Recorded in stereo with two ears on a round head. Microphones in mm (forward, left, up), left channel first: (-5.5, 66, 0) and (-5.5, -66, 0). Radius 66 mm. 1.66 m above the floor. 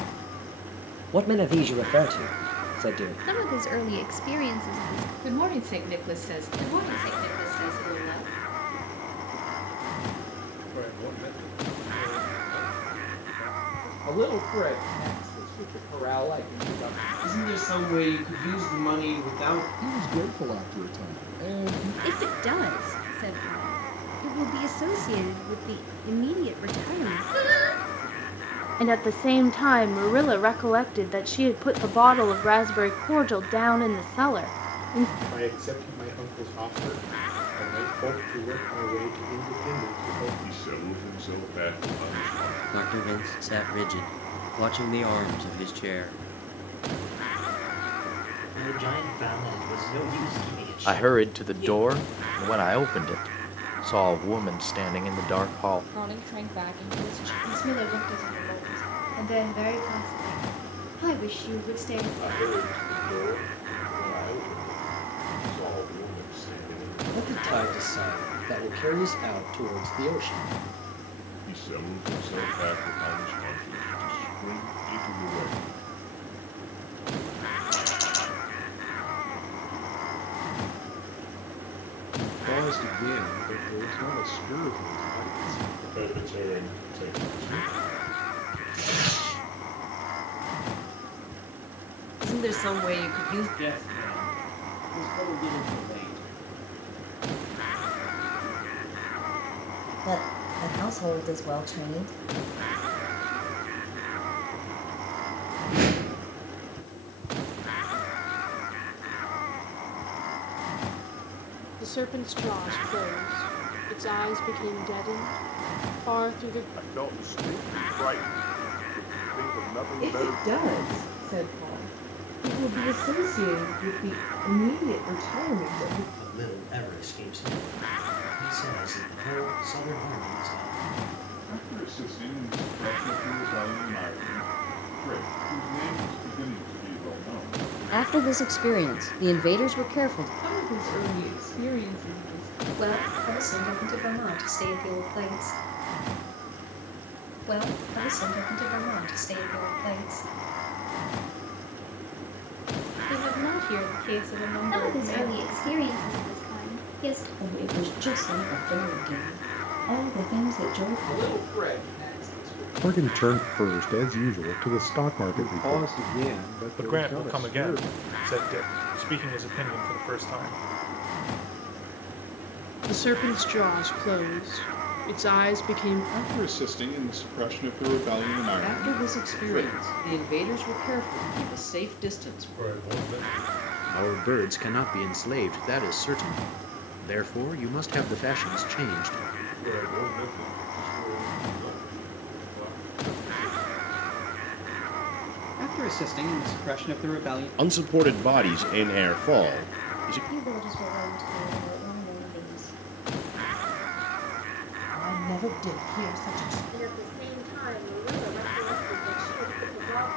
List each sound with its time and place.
1.1 s a man speaking: 40° right (ahead or behind), 1.2 m
3.3 s a woman speaking: 60° left (ahead or behind), 1.0 m
5.2 s a woman speaking: 65° right (ahead or behind), 2 m
6.6 s a woman speaking: 80° left, 3.5 m
10.7 s a man speaking: 55° left (ahead or behind), 3 m
14.1 s a woman speaking: 40° left (ahead or behind), 1.9 m
17.2 s a woman speaking: 45° left (ahead or behind), 7 m
19.8 s a man speaking: 35° right (ahead or behind), 1.0 m
22.0 s a woman speaking: 80° right, 1.1 m
27.3 s singing: 80° right, 5 m
28.8 s a woman speaking: 10° left (ahead or behind), 1.0 m
35.2 s a man speaking: 10° right (ahead or behind), 3.5 m
40.4 s a man speaking: 75° left (ahead or behind), 2.5 m
42.7 s a man speaking: 85° left, 0.7 m
48.5 s a man speaking: 65° left (ahead or behind), 7 m
50.9 s a man speaking: 5° left (ahead or behind), 0.7 m
55.9 s a woman speaking: 35° right (ahead or behind), 1.8 m
57.4 s a woman speaking: 60° left (ahead or behind), 3 m
62.2 s a man speaking: 55° left (ahead or behind), 6.5 m
67.1 s a man speaking: 60° right (ahead or behind), 1.7 m
71.5 s a man speaking: 40° left (ahead or behind), 2 m
77.7 s a camera shutter: 30° left (ahead or behind), 8 m
82.2 s a man speaking: 75° left (ahead or behind), 1.1 m
86.0 s tearing paper: 65° right (ahead or behind), 6 m
92.2 s a woman speaking: centre (ahead or behind), 2.5 m
93.6 s a woman speaking: 55° left (ahead or behind), 3.5 m
100.0 s a woman speaking: 25° left (ahead or behind), 2 m
105.6 s a whoosh: 60° right (ahead or behind), 0.9 m
111.8 s a woman speaking: 30° left (ahead or behind), 1.2 m
116.8 s a man speaking: 20° left (ahead or behind), 1.1 m
120.0 s a woman speaking: 45° right (ahead or behind), 2.5 m
126.2 s a man speaking: 70° left (ahead or behind), 4.5 m
131.5 s a man speaking: 15° left (ahead or behind), 3.5 m
137.9 s a woman speaking: 25° left (ahead or behind), 1.0 m
140.4 s a woman speaking: 80° left, 2.5 m
142.8 s a woman speaking: 65° right (ahead or behind), 5 m
147.5 s a woman speaking: 65° left (ahead or behind), 3.5 m
153.1 s a woman speaking: 55° left (ahead or behind), 1.9 m
154.7 s a woman speaking: 15° left (ahead or behind), 4 m
157.4 s a woman speaking: 50° right (ahead or behind), 3.5 m
161.1 s a woman speaking: 25° left (ahead or behind), 5.5 m
162.8 s a man speaking: 15° left (ahead or behind), 0.6 m
165.3 s a man speaking: 10° left (ahead or behind), 1.1 m
166.8 s a man speaking: 15° right (ahead or behind), 1.6 m
172.9 s a woman speaking: 75° left (ahead or behind), 1.0 m
176.1 s a man speaking: 40° right (ahead or behind), 1.8 m
178.6 s a woman speaking: 60° left (ahead or behind), 2 m
182.6 s a man speaking: 50° right (ahead or behind), 8 m
183.9 s a man speaking: 65° left (ahead or behind), 0.9 m
189.6 s a man speaking: 85° right, 6.5 m
195.6 s a man speaking: 5° right (ahead or behind), 1.2 m
197.6 s a man speaking: 55° right (ahead or behind), 0.7 m
200.3 s a woman speaking: 65° left (ahead or behind), 3 m
204.9 s a woman speaking: 20° left (ahead or behind), 3 m
206.7 s a woman speaking: 90° right, 6.5 m